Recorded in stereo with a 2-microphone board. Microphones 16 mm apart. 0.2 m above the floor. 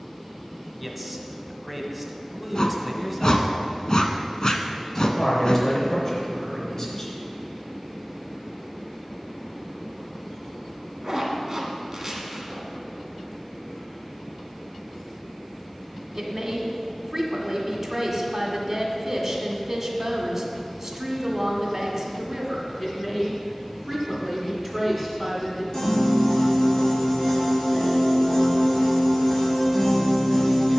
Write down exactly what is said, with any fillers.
Yes, the bravest. Will you explain yourself? Sorry, I was letting Archie purr in his kitchen. It may frequently be traced by the dead fish and fish bones strewed along the banks of the river. It may frequently be traced by the de-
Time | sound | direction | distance
0.8 | a man speaking | centre (ahead or behind) | 1.2 m
2.5 | a whoosh | 50° left (ahead or behind) | 0.8 m
5.0 | a man speaking | 40° left (ahead or behind) | 3 m
11.0 | a zipper | 15° right (ahead or behind) | 1.7 m
16.1 | a woman speaking | 20° right (ahead or behind) | 1.8 m
22.8 | a woman speaking | 25° left (ahead or behind) | 1.3 m
25.7 | a piano | 50° left (ahead or behind) | 3.5 m